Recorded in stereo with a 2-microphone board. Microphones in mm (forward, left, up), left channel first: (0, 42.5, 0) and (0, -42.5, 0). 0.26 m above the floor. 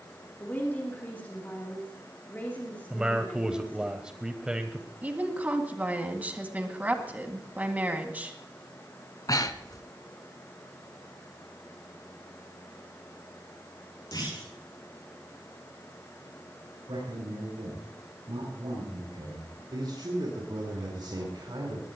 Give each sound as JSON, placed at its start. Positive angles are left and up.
{"t": 0.4, "sound": "a woman speaking", "side_deg": 25, "distance_m": 2.5}
{"t": 2.9, "sound": "a man speaking", "side_deg": -10, "distance_m": 1.0}
{"t": 5.0, "sound": "a woman speaking", "side_deg": -20, "distance_m": 2.0}
{"t": 9.3, "sound": "breathing", "side_deg": 45, "distance_m": 0.7}
{"t": 14.1, "sound": "a clunk", "side_deg": 60, "distance_m": 8.5}
{"t": 16.9, "sound": "a man speaking", "side_deg": -75, "distance_m": 6.5}
{"t": 19.7, "sound": "a man speaking", "side_deg": -65, "distance_m": 3.5}